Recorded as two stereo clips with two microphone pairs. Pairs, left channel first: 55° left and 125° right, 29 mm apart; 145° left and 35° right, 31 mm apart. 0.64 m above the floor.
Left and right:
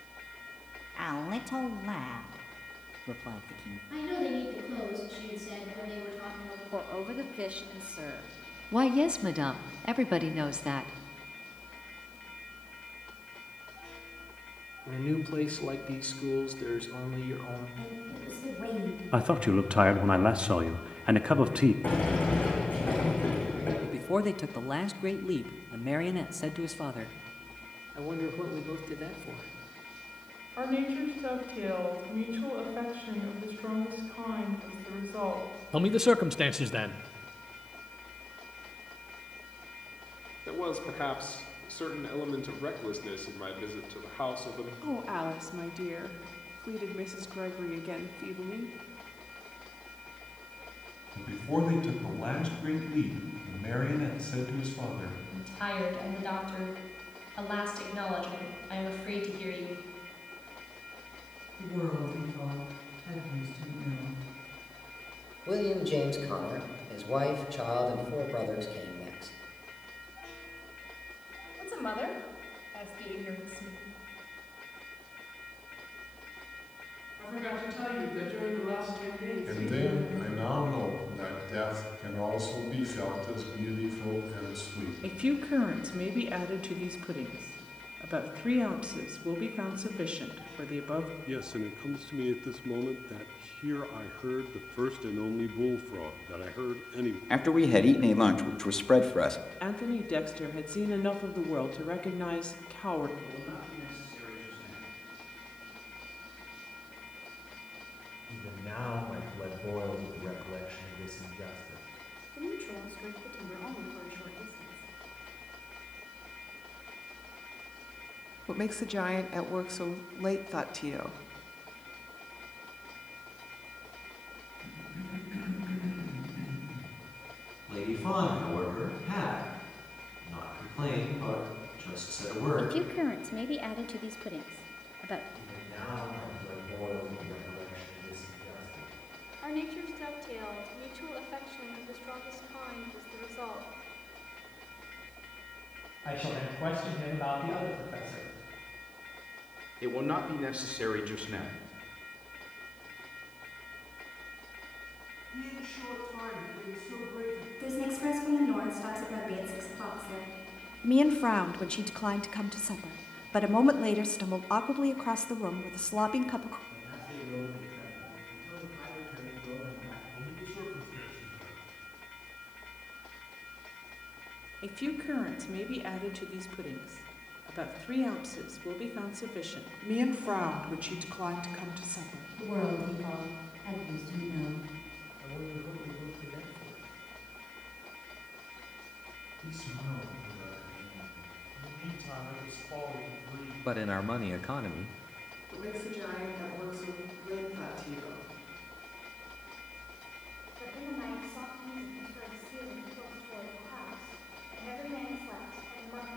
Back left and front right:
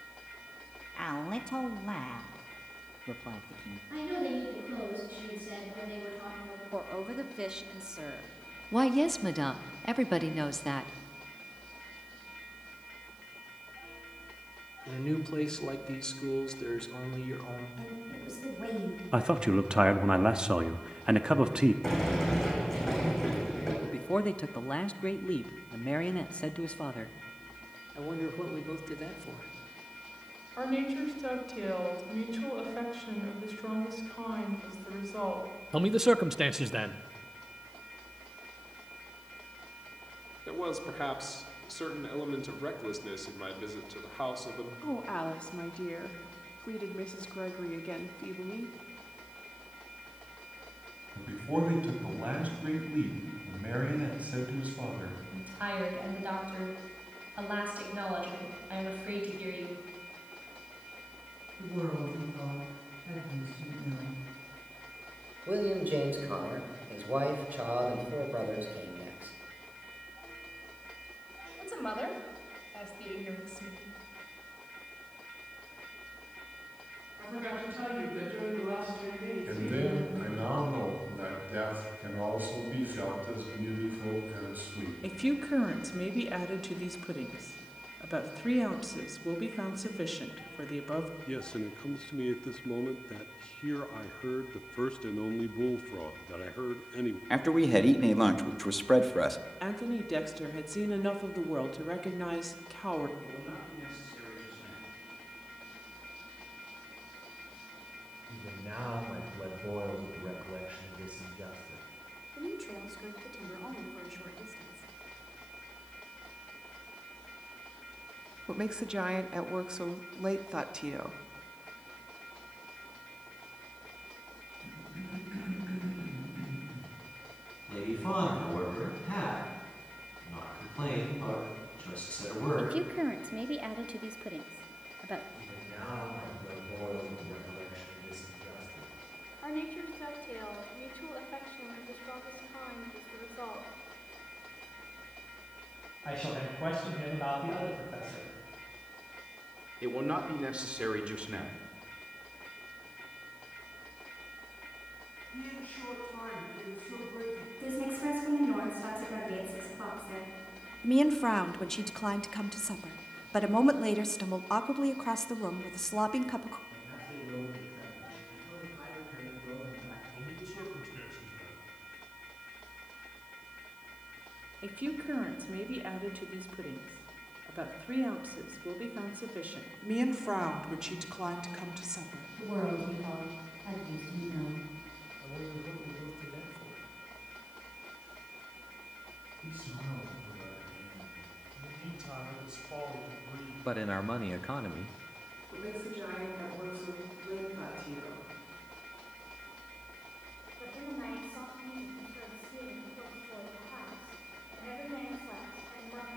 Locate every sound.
1.0 s a man speaking: 150° left, 0.6 m
3.9 s a woman speaking: 35° right, 9.5 m
6.7 s a woman speaking: 95° right, 1.0 m
8.7 s a woman speaking: 140° right, 0.6 m
14.9 s a man speaking: 80° left, 1.3 m
17.8 s a woman speaking: 35° left, 4 m
19.1 s a man speaking: 90° right, 0.7 m
21.8 s a sliding door: 60° left, 8.5 m
23.8 s a man speaking: 145° left, 0.7 m
27.9 s a man speaking: 150° right, 1.4 m
30.6 s a woman speaking: 125° right, 3 m
35.7 s a man speaking: 85° right, 0.5 m
40.5 s a man speaking: 60° left, 1.7 m
44.8 s a woman speaking: 175° left, 1.0 m
51.1 s a man speaking: 5° left, 3.5 m
55.3 s a woman speaking: 5° right, 4 m
61.6 s a woman speaking: 30° right, 9 m
65.5 s a man speaking: 30° right, 3 m
71.6 s a woman speaking: 80° left, 3 m
77.2 s a woman speaking: 40° right, 9.5 m
79.5 s a man speaking: 35° right, 4.5 m
85.0 s a woman speaking: 130° right, 1.3 m
91.3 s a man speaking: 175° right, 0.7 m
97.3 s a man speaking: 65° left, 0.8 m
99.6 s a woman speaking: 55° left, 1.1 m
103.2 s a man speaking: 55° left, 6.5 m
108.3 s a man speaking: 5° left, 1.9 m
112.4 s a woman speaking: 50° left, 2.5 m
118.5 s a woman speaking: straight ahead, 0.7 m
124.6 s a cough: 20° left, 3.5 m
127.7 s a man speaking: 95° left, 6 m
132.6 s a woman speaking: 5° left, 0.8 m
135.3 s a man speaking: 55° left, 9 m
139.4 s a woman speaking: 130° left, 2.0 m
146.1 s a man speaking: 75° left, 3 m
149.8 s a man speaking: 85° right, 1.4 m
155.3 s a woman speaking: 120° left, 5.5 m
157.6 s a woman speaking: 45° right, 6 m
160.8 s a woman speaking: 80° left, 0.8 m
166.7 s a man speaking: 45° right, 8.5 m
170.1 s a man speaking: 45° left, 4.5 m
174.6 s a woman speaking: 40° right, 1.4 m
179.8 s a woman speaking: 100° right, 1.5 m
182.4 s a woman speaking: straight ahead, 5 m
185.2 s a man speaking: 55° left, 3.5 m
189.4 s a man speaking: 30° right, 8.5 m
191.6 s a man speaking: 25° left, 4 m
193.7 s a man speaking: 105° left, 0.5 m
195.5 s a woman speaking: 40° right, 8.5 m
200.6 s a woman speaking: 115° left, 3 m